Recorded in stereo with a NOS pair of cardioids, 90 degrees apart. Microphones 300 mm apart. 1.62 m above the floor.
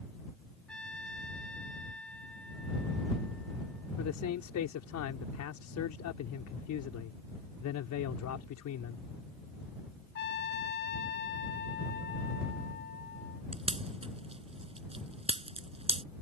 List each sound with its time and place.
0.7 s a trumpet: 5° left
4.0 s a man speaking: 65° left
10.2 s a trumpet: 35° left
13.5 s a pop: 20° right